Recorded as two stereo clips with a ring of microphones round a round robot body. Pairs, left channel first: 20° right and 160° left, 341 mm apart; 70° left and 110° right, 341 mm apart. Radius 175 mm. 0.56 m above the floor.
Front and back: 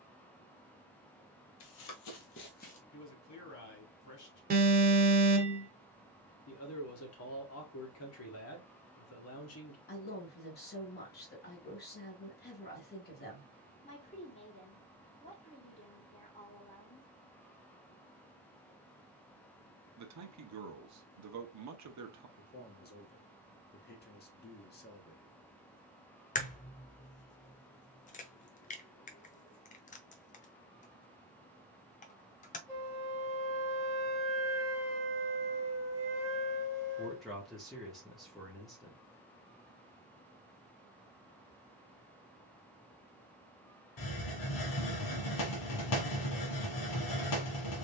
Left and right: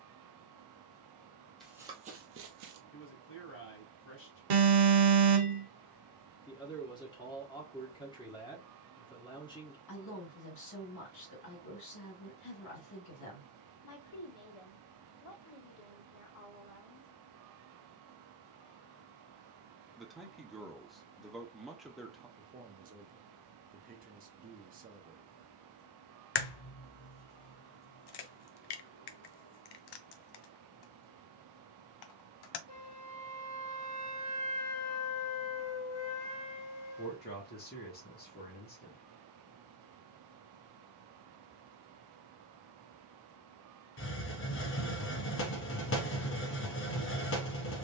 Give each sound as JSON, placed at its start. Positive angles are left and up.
{"t": 1.6, "sound": "running footsteps", "azimuth_deg": -20, "distance_m": 0.8}
{"t": 2.9, "sound": "a man speaking", "azimuth_deg": 15, "distance_m": 2.0}
{"t": 4.5, "sound": "an alarm", "azimuth_deg": -135, "distance_m": 1.0}
{"t": 6.5, "sound": "a man speaking", "azimuth_deg": -5, "distance_m": 1.6}
{"t": 9.9, "sound": "a man speaking", "azimuth_deg": 35, "distance_m": 2.0}
{"t": 13.8, "sound": "a woman speaking", "azimuth_deg": 45, "distance_m": 1.9}
{"t": 20.0, "sound": "a man speaking", "azimuth_deg": 155, "distance_m": 0.9}
{"t": 22.4, "sound": "a man speaking", "azimuth_deg": -65, "distance_m": 0.8}
{"t": 26.4, "sound": "a crack", "azimuth_deg": 45, "distance_m": 0.6}
{"t": 32.7, "sound": "a flute", "azimuth_deg": 75, "distance_m": 1.3}
{"t": 37.0, "sound": "a man speaking", "azimuth_deg": 65, "distance_m": 1.3}
{"t": 44.0, "sound": "a hiss", "azimuth_deg": 15, "distance_m": 1.0}